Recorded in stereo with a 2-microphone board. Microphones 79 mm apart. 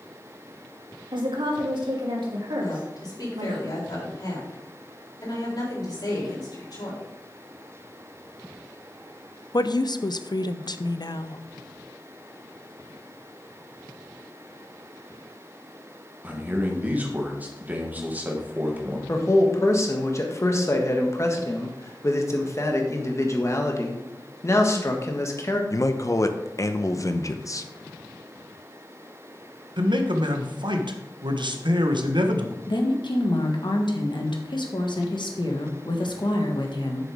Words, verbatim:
As the coffin was taken out to the hearse... To speak fairly, I thought you had. And I have nothing to say against your choice. What use was freedom to me now? On hearing these words, the damsel set forth one. Her whole person, which at first sight had impressed him with its emphatic individuality, now struck him as character. You might call it animal vengeance. To make a man fight where despair is inevitable. Then King Mark armed him and took his horse and his spear, with a squire with him.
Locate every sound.
1.1 s a woman speaking: 85° right, 2.5 m
2.6 s a woman speaking: 55° left (ahead or behind), 4 m
9.5 s a woman speaking: 60° left (ahead or behind), 0.6 m
16.2 s a man speaking: 20° right (ahead or behind), 1.9 m
19.1 s a man speaking: 35° left (ahead or behind), 1.5 m
25.7 s a man speaking: 40° left (ahead or behind), 0.8 m
29.8 s a man speaking: 75° right (ahead or behind), 1.3 m
32.7 s a woman speaking: 75° left (ahead or behind), 1.6 m